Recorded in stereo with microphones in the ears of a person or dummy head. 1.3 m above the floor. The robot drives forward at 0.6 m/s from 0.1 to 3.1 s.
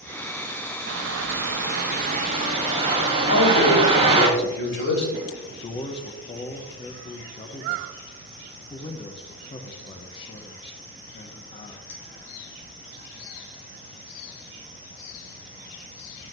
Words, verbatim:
Doors were all carefully doubled up. The windows were covered by their shutters and eyes.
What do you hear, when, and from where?
0.9 s a bird: 65° right (ahead or behind), 0.8 m; by 4.3 s 30° right (ahead or behind), 1.4 m
3.3 s a man speaking: 60° left (ahead or behind), 3 m
5.5 s a man speaking: 35° left (ahead or behind), 0.7 m
11.9 s a clink: 70° left (ahead or behind), 3.5 m